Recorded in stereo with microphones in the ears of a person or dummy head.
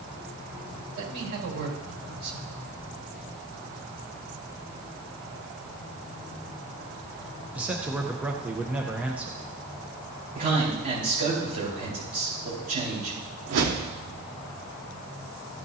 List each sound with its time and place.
0.9 s a man speaking: 75° right (ahead or behind), 4 m
7.5 s a man speaking: 10° right (ahead or behind), 0.8 m
10.3 s a man speaking: 45° right (ahead or behind), 4 m
13.5 s a whoosh: 65° right (ahead or behind), 1.3 m